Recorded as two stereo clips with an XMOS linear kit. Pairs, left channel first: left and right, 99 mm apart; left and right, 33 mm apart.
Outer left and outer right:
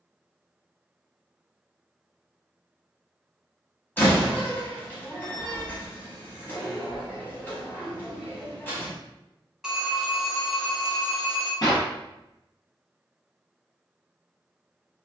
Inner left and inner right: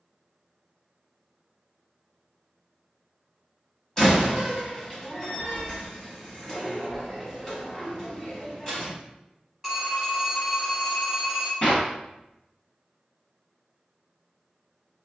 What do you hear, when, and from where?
4.0 s a door slam: 20° left (ahead or behind), 1.1 m
9.6 s a phone ringing: 5° right (ahead or behind), 1.2 m
11.6 s a clap: 45° left (ahead or behind), 1.7 m